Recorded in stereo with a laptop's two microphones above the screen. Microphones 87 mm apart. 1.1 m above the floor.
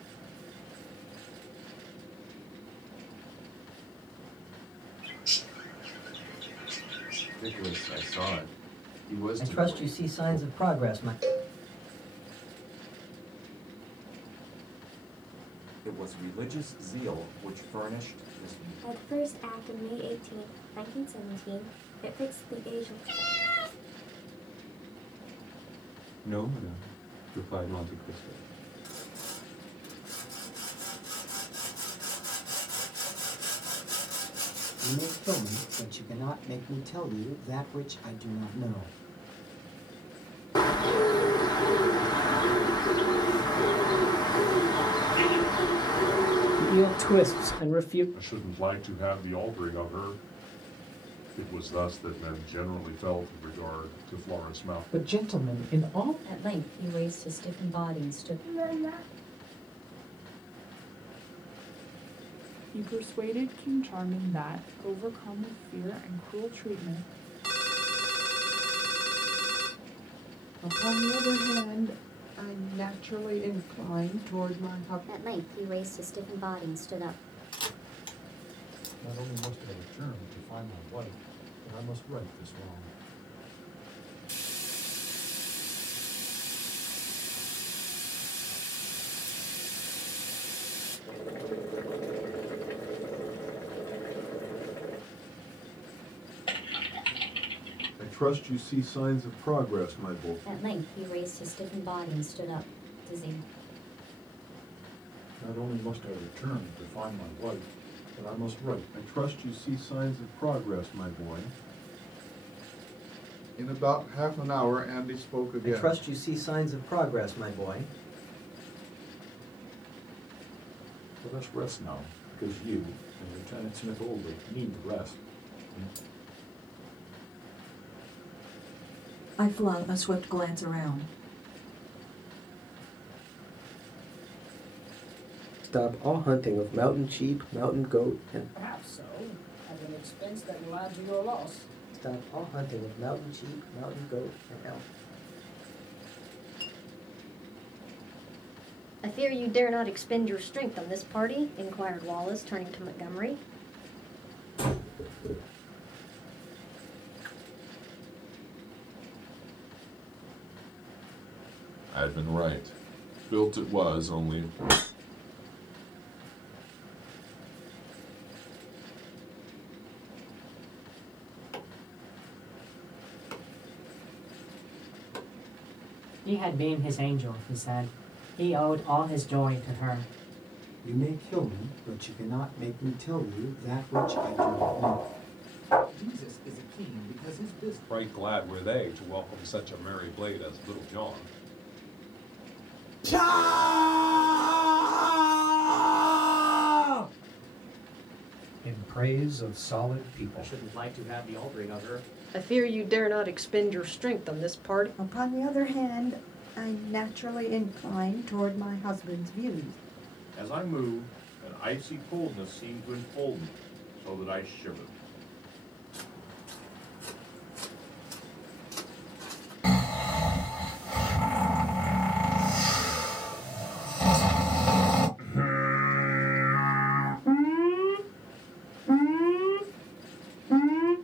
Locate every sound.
5.0 s a bird: centre (ahead or behind), 1.1 m
7.4 s a man speaking: 50° left (ahead or behind), 1.3 m
9.4 s a man speaking: 75° left (ahead or behind), 1.3 m
11.2 s a cowbell: 40° right (ahead or behind), 0.6 m
15.8 s a man speaking: 40° right (ahead or behind), 0.6 m
18.8 s a woman speaking: 20° left (ahead or behind), 0.8 m
23.1 s a cat meowing: 25° left (ahead or behind), 1.4 m
26.2 s a man speaking: 60° left (ahead or behind), 1.3 m
28.8 s sawing: 45° left (ahead or behind), 1.1 m
34.8 s a man speaking: 45° left (ahead or behind), 1.6 m
40.5 s a bird: 50° left (ahead or behind), 0.6 m
46.6 s a man speaking: 35° left (ahead or behind), 0.6 m
48.1 s a man speaking: 60° left (ahead or behind), 0.8 m
54.9 s a woman speaking: 5° left (ahead or behind), 0.9 m
56.2 s a woman speaking: 80° left, 1.4 m
58.5 s a child speaking: 35° right (ahead or behind), 0.5 m
62.7 s a woman speaking: 20° right (ahead or behind), 0.6 m
67.4 s a ringtone: centre (ahead or behind), 0.9 m
70.6 s a woman speaking: 75° left (ahead or behind), 1.5 m
75.1 s a woman speaking: 35° right (ahead or behind), 0.6 m
77.5 s a camera shutter: 70° left (ahead or behind), 0.9 m
79.0 s a man speaking: 65° left (ahead or behind), 1.4 m
84.3 s frying: 35° left (ahead or behind), 1.7 m
91.1 s boiling: 30° left (ahead or behind), 0.8 m
96.5 s typing on a keyboard: 70° left (ahead or behind), 0.8 m
98.0 s a man speaking: 30° left (ahead or behind), 0.8 m
100.5 s a woman speaking: 85° left, 1.5 m
105.4 s a man speaking: 5° left (ahead or behind), 0.9 m
108.9 s a man speaking: 70° left (ahead or behind), 1.5 m
113.6 s a man speaking: 15° right (ahead or behind), 0.7 m
115.6 s a man speaking: 35° left (ahead or behind), 1.1 m
121.2 s a man speaking: 40° left (ahead or behind), 1.0 m
126.0 s cutlery clinking: 75° left (ahead or behind), 1.3 m
129.4 s a woman speaking: 70° left (ahead or behind), 1.0 m
135.6 s a man speaking: 20° right (ahead or behind), 0.7 m
138.6 s a man speaking: 70° left (ahead or behind), 1.3 m
141.9 s a man speaking: 40° left (ahead or behind), 0.9 m
146.6 s a clink: 55° left (ahead or behind), 1.0 m
149.0 s a woman speaking: 10° left (ahead or behind), 0.5 m
154.6 s breathing: 80° left, 1.2 m
157.2 s a whoosh: 10° left (ahead or behind), 1.0 m
161.9 s a man speaking: 70° right (ahead or behind), 0.6 m
164.6 s a whoosh: 25° right (ahead or behind), 0.6 m
171.5 s chopping: 35° left (ahead or behind), 1.7 m
176.2 s a man speaking: 80° left, 1.2 m
180.8 s a man speaking: 20° left (ahead or behind), 0.8 m
183.9 s knocking: 35° left (ahead or behind), 1.4 m
185.9 s a man speaking: 50° left (ahead or behind), 1.2 m
187.9 s a man speaking: 60° left (ahead or behind), 0.6 m
193.0 s a scream: 45° left (ahead or behind), 0.5 m
198.6 s a man speaking: 40° left (ahead or behind), 1.0 m
200.4 s a man speaking: 5° right (ahead or behind), 1.1 m
202.3 s a woman speaking: 10° right (ahead or behind), 0.6 m
205.0 s a woman speaking: 30° left (ahead or behind), 0.8 m
210.4 s a man speaking: 55° left (ahead or behind), 1.4 m
215.9 s footsteps: 5° left (ahead or behind), 1.4 m; by 219.5 s 35° left (ahead or behind), 1.7 m
219.6 s snoring: 15° left (ahead or behind), 1.0 m
225.2 s singing: 50° left (ahead or behind), 1.1 m
227.2 s an alarm: 60° left (ahead or behind), 1.1 m